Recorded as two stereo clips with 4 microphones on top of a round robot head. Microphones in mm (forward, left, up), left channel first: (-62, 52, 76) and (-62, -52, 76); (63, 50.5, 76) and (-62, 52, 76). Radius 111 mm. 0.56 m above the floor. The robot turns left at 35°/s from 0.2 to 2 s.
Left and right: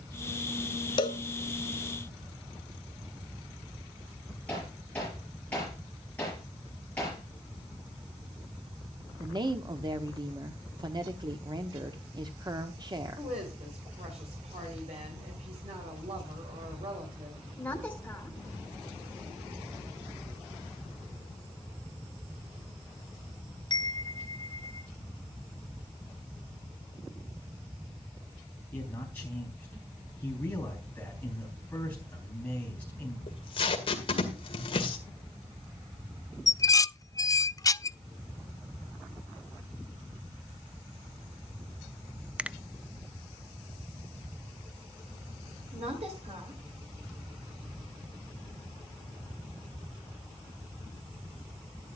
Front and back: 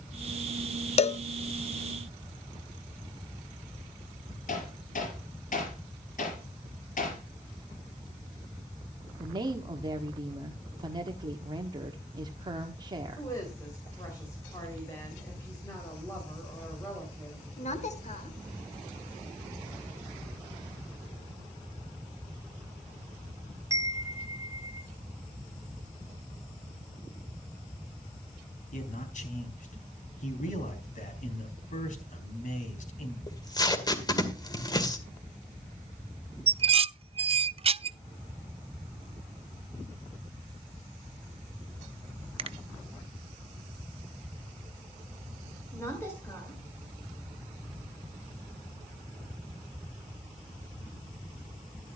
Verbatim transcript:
The name of their Redeemer, phonetically rendered, is Kerm Sher. Who is this precious party, then, if he's not a lover or a relative? Not this guy. He had not changed. He realized that in the first amazed in Not this guy.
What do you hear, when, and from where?
1.0 s a cowbell: 40° left, 0.5 m; by 1.2 s 30° left, 0.5 m
4.5 s hammering: 10° left, 6 m
9.2 s a woman speaking: 130° right, 1.1 m
13.2 s a woman speaking: 70° right, 3.5 m
17.6 s a woman speaking: 15° left, 3 m
23.7 s a chime: 120° left, 0.7 m
28.7 s a man speaking: 15° left, 4 m
33.3 s tape being pulled: 55° left, 2 m
36.5 s dishes clattering: 145° left, 0.5 m
42.4 s a finger snap: 165° right, 0.6 m
45.7 s a woman speaking: 75° right, 3 m